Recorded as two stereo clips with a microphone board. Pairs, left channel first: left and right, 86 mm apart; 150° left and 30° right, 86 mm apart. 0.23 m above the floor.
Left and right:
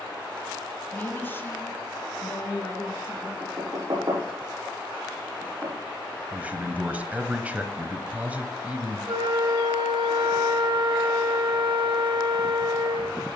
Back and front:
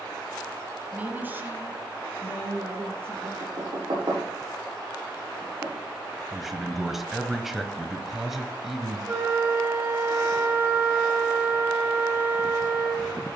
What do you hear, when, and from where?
0.9 s a woman speaking: 35° left, 1.5 m; by 3.3 s 30° left, 3.5 m
3.4 s knocking: 60° right, 5.5 m
6.3 s a man speaking: 110° right, 1.0 m
9.1 s a flute: 90° right, 1.6 m